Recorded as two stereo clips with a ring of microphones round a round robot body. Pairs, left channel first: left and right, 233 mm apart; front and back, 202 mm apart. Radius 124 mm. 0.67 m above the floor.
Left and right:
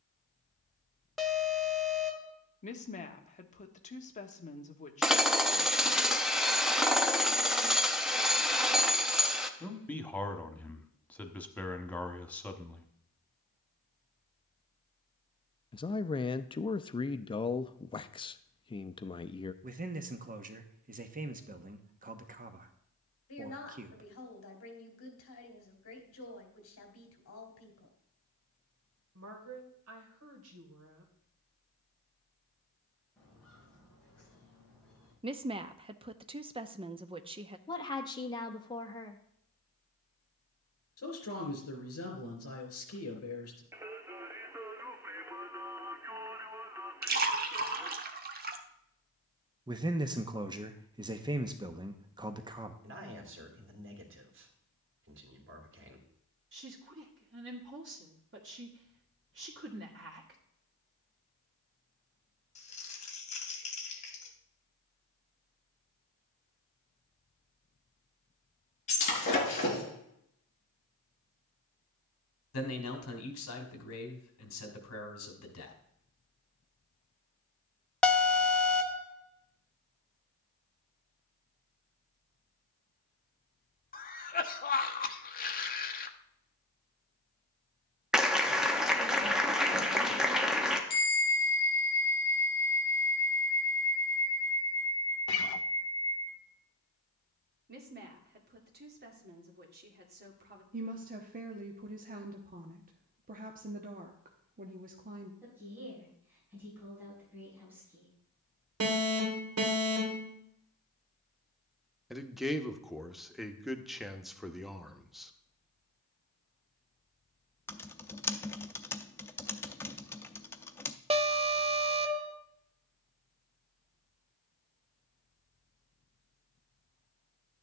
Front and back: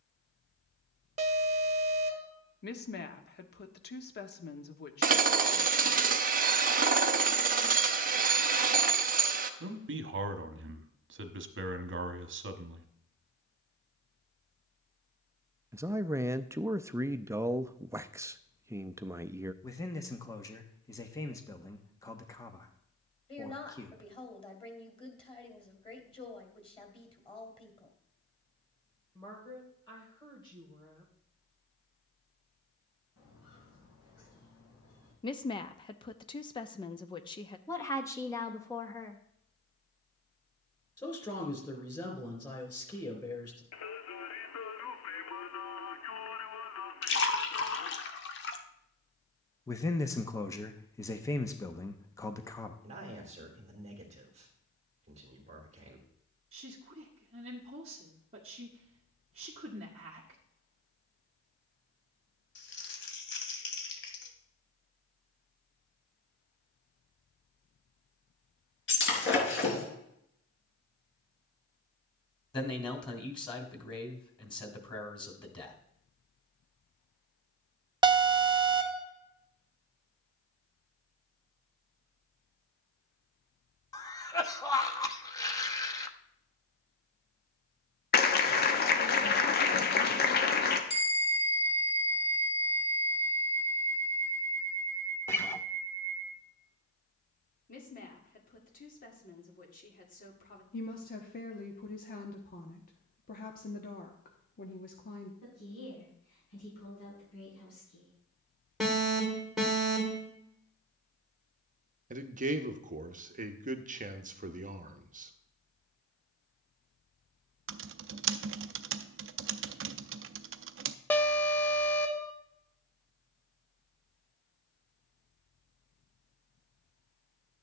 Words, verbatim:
Miss Mapp had put the two specimens of which she "Don't be hard on him," said Miss Berengaria suddenly. As I ran, two or three dull whacks came to my ear. Within this enclosure is a famous building called the Kaaba. Fear not, for behold, I bring you good tidings of great joy, which shall be to all people. Margaret, I heard you were up. Miss Mapp had put the two specimens of which she had... What had she now before her? So strong is the resemblance Ioskia bears to... Within this enclosure is a famous building called the Kaaba. And I answer in the negative, continued Barbicane. She's quick and impulsive, but she... she couldn't act. Then they knelt on each side of the grave and said the prayers of the dead. Miss Mapp had put the two specimens of which she had so provi... He must have fairly put his hand upon it, perhaps in the dark, when he was climbing... Look ye here, and he pulled out the great house key. And it gave, of course, a good chance for the arms.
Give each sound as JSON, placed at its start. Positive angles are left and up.
{"t": 1.2, "sound": "an alarm", "azimuth_deg": 180, "distance_m": 1.3}
{"t": 2.6, "sound": "a woman speaking", "azimuth_deg": 30, "distance_m": 1.2}
{"t": 5.0, "sound": "hammering", "azimuth_deg": 180, "distance_m": 0.7}
{"t": 9.6, "sound": "a man speaking", "azimuth_deg": 170, "distance_m": 1.1}
{"t": 15.7, "sound": "a man speaking", "azimuth_deg": 125, "distance_m": 0.5}
{"t": 19.6, "sound": "a man speaking", "azimuth_deg": -65, "distance_m": 1.0}
{"t": 23.3, "sound": "a woman speaking", "azimuth_deg": 65, "distance_m": 3.0}
{"t": 29.1, "sound": "a woman speaking", "azimuth_deg": -70, "distance_m": 2.5}
{"t": 33.2, "sound": "footsteps", "azimuth_deg": 5, "distance_m": 7.5}
{"t": 35.2, "sound": "a woman speaking", "azimuth_deg": -45, "distance_m": 0.7}
{"t": 37.7, "sound": "a woman speaking", "azimuth_deg": 50, "distance_m": 1.1}
{"t": 41.0, "sound": "a man speaking", "azimuth_deg": 70, "distance_m": 3.5}
{"t": 43.7, "sound": "singing", "azimuth_deg": -10, "distance_m": 0.7}
{"t": 47.0, "sound": "a splash", "azimuth_deg": -40, "distance_m": 1.0}
{"t": 49.7, "sound": "a man speaking", "azimuth_deg": -50, "distance_m": 0.7}
{"t": 52.8, "sound": "a man speaking", "azimuth_deg": -120, "distance_m": 2.5}
{"t": 56.5, "sound": "a woman speaking", "azimuth_deg": -120, "distance_m": 1.8}
{"t": 62.5, "sound": "crumpling", "azimuth_deg": 30, "distance_m": 2.0}
{"t": 68.9, "sound": "breaking glass", "azimuth_deg": 30, "distance_m": 4.0}
{"t": 72.5, "sound": "a man speaking", "azimuth_deg": 65, "distance_m": 3.0}
{"t": 78.0, "sound": "an alarm", "azimuth_deg": 165, "distance_m": 1.0}
{"t": 83.9, "sound": "a cough", "azimuth_deg": 65, "distance_m": 1.1}
{"t": 88.1, "sound": "a clap", "azimuth_deg": -5, "distance_m": 1.1}
{"t": 90.9, "sound": "a bell", "azimuth_deg": 40, "distance_m": 3.5}
{"t": 95.3, "sound": "a guitar", "azimuth_deg": 80, "distance_m": 0.6}
{"t": 97.7, "sound": "a woman speaking", "azimuth_deg": -45, "distance_m": 2.0}
{"t": 100.7, "sound": "a woman speaking", "azimuth_deg": -40, "distance_m": 1.0}
{"t": 105.4, "sound": "a woman speaking", "azimuth_deg": -10, "distance_m": 7.0}
{"t": 108.8, "sound": "an alarm", "azimuth_deg": -90, "distance_m": 3.0}
{"t": 112.1, "sound": "a man speaking", "azimuth_deg": 180, "distance_m": 1.0}
{"t": 117.7, "sound": "typing on a keyboard", "azimuth_deg": 170, "distance_m": 0.5}
{"t": 121.1, "sound": "an alarm", "azimuth_deg": -70, "distance_m": 0.8}